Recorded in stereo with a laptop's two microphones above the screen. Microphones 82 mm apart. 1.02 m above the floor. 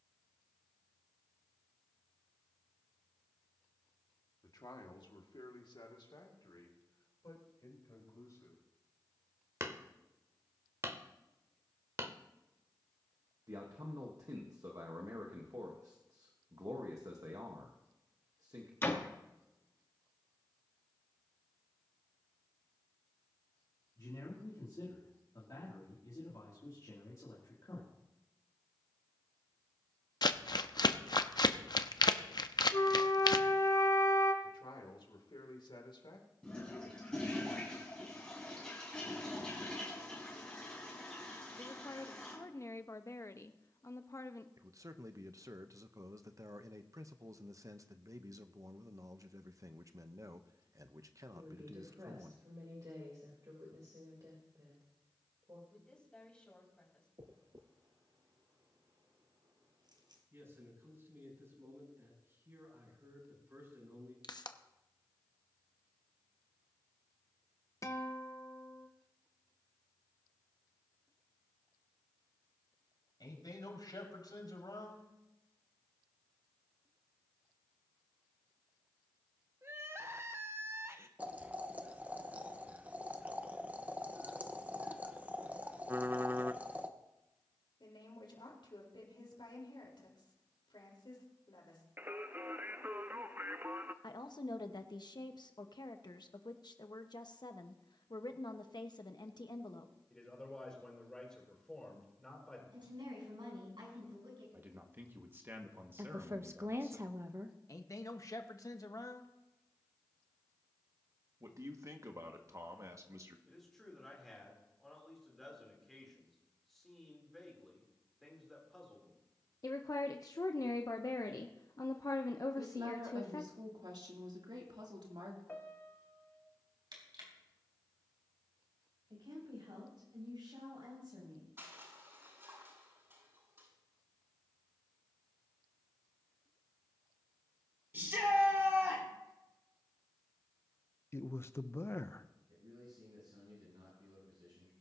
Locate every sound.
4.4 s a man speaking: 55° left (ahead or behind), 1.8 m; by 8.6 s 45° left (ahead or behind), 4.5 m
9.6 s hammering: 35° right (ahead or behind), 1.1 m
13.5 s a man speaking: 45° right (ahead or behind), 1.2 m
18.8 s a door slam: 30° left (ahead or behind), 1.3 m
24.0 s a man speaking: 50° left (ahead or behind), 2.5 m
30.2 s crumpling: 65° left (ahead or behind), 0.6 m
32.7 s a flute: 45° left (ahead or behind), 0.9 m
34.4 s a man speaking: 85° left, 2.5 m
36.4 s a toilet flushing: 10° left (ahead or behind), 5 m
41.6 s a woman speaking: 40° left (ahead or behind), 1.0 m
44.6 s a man speaking: 45° right (ahead or behind), 0.7 m
51.3 s a woman speaking: 50° right (ahead or behind), 3.5 m
55.7 s a woman speaking: 10° left (ahead or behind), 4.5 m
57.2 s a dropped coin: 65° right (ahead or behind), 2 m
60.3 s a man speaking: 35° right (ahead or behind), 7 m
64.2 s a pop: 65° left (ahead or behind), 0.8 m
67.8 s a guitar: 40° left (ahead or behind), 1.0 m
73.2 s a man speaking: 60° left (ahead or behind), 5 m
79.6 s crying: 35° right (ahead or behind), 0.8 m
81.2 s boiling: 20° right (ahead or behind), 1.0 m
85.9 s typing on a keyboard: 25° right (ahead or behind), 0.6 m
87.8 s a woman speaking: 85° left, 4 m
92.0 s singing: 25° right (ahead or behind), 0.5 m
94.0 s a woman speaking: 65° left (ahead or behind), 1.2 m
100.1 s a man speaking: 10° left (ahead or behind), 5 m
102.7 s a woman speaking: 85° right, 8.5 m
104.5 s a man speaking: 25° right (ahead or behind), 1.6 m
106.0 s a woman speaking: 35° right (ahead or behind), 0.8 m
107.7 s a man speaking: 50° left (ahead or behind), 1.2 m
111.4 s a man speaking: 40° right (ahead or behind), 1.7 m
113.5 s a man speaking: centre (ahead or behind), 3 m
119.6 s a woman speaking: 50° left (ahead or behind), 0.7 m
122.6 s a woman speaking: 75° right (ahead or behind), 2.5 m
125.5 s a piano: 30° left (ahead or behind), 1.1 m
126.9 s crushing: 75° right (ahead or behind), 3.5 m
129.1 s a woman speaking: 80° right, 8 m
131.6 s crushing: 30° right (ahead or behind), 7.5 m
137.9 s a shout: 30° right (ahead or behind), 4 m
141.1 s a man speaking: 30° left (ahead or behind), 0.6 m
142.5 s a man speaking: 80° right, 7.5 m